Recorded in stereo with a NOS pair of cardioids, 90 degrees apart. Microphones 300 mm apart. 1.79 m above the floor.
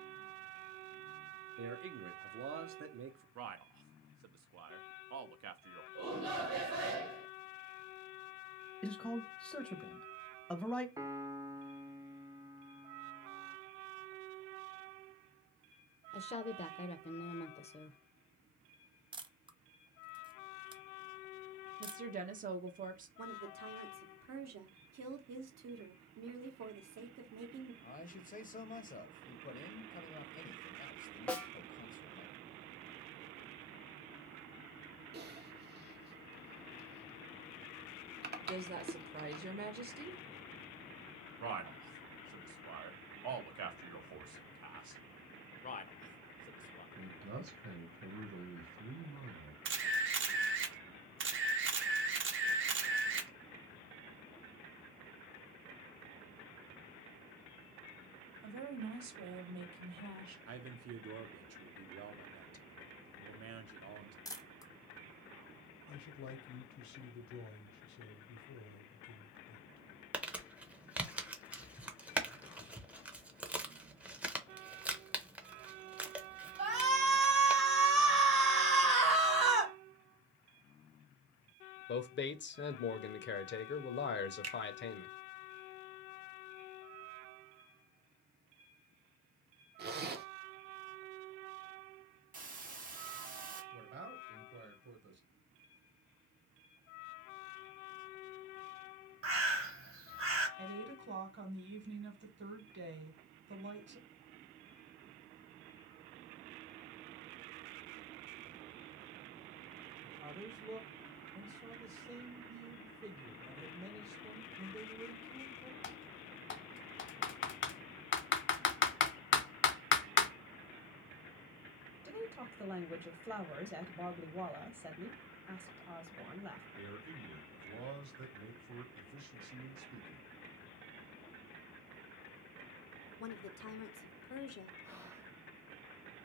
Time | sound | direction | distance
1.6 | a man speaking | 45° right | 0.8 m
3.4 | a man speaking | 60° right | 0.7 m
6.0 | a shout | 55° right | 1.1 m
8.8 | a man speaking | 5° left | 0.8 m
11.0 | a piano | 10° right | 0.5 m
16.1 | a woman speaking | 20° left | 0.6 m
19.1 | a camera shutter | 15° right | 0.5 m
21.8 | a woman speaking | 25° right | 0.6 m
23.2 | a woman speaking | 60° right | 0.9 m
27.8 | a man speaking | 25° left | 0.7 m
31.3 | a snare drum | 5° left | 0.7 m
35.1 | typing on a keyboard | 35° right | 0.6 m
38.4 | a woman speaking | 30° right | 0.9 m
41.4 | a man speaking | 65° right | 1.1 m
45.6 | a man speaking | 25° left | 0.6 m
47.0 | a man speaking | 45° right | 1.3 m
49.6 | a camera shutter | 40° right | 0.8 m
58.4 | a woman speaking | 60° right | 1.1 m
60.5 | a man speaking | 50° right | 0.8 m
64.2 | a camera shutter | 10° left | 0.8 m
65.9 | a man speaking | 65° left | 1.0 m
70.1 | crumpling | 5° right | 0.6 m
76.6 | a shout | 40° right | 1.2 m
81.9 | a man speaking | 40° left | 0.6 m
84.4 | a finger snap | 55° right | 1.1 m
89.8 | a zipper | 30° right | 0.7 m
92.3 | a hiss | 25° right | 1.1 m
93.7 | a man speaking | 35° right | 1.1 m
99.2 | a bird | 45° right | 1.3 m
100.6 | a woman speaking | 35° right | 1.2 m
110.0 | a man speaking | 10° right | 0.6 m
115.8 | typing on a keyboard | 40° left | 0.6 m
122.0 | a woman speaking | 5° right | 0.8 m
126.8 | a man speaking | 60° right | 1.2 m
133.2 | a woman speaking | 50° left | 0.6 m
134.8 | whispering | 10° right | 0.7 m